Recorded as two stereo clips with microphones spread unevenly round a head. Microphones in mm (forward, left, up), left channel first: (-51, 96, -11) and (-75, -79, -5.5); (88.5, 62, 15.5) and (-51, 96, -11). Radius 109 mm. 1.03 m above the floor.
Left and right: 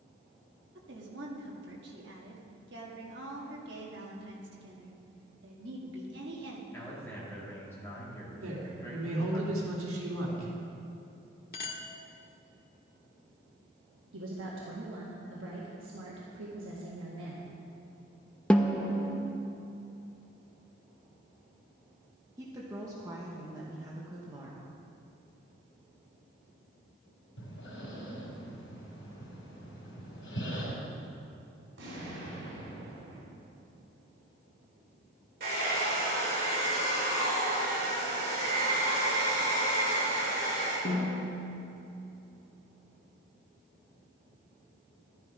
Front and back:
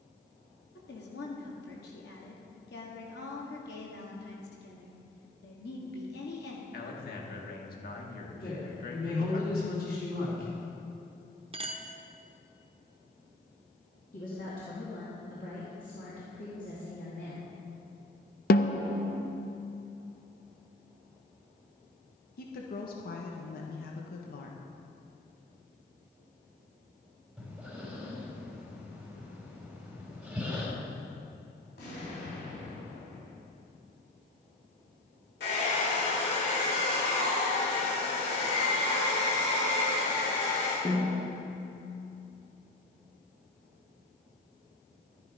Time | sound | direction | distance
0.8 | a woman speaking | 55° right | 1.8 m
6.7 | a man speaking | 5° left | 2.5 m
8.4 | a man speaking | 70° right | 2.5 m
11.5 | a clink | 115° left | 1.4 m
14.1 | a woman speaking | 70° right | 1.7 m
18.5 | a snare drum | 5° right | 0.7 m
22.4 | a woman speaking | 25° right | 1.2 m
27.4 | breathing | 80° left | 4 m
31.8 | an explosion | 60° right | 4 m
35.4 | a hair dryer | 45° right | 4.5 m
40.9 | a snare drum | 45° left | 5 m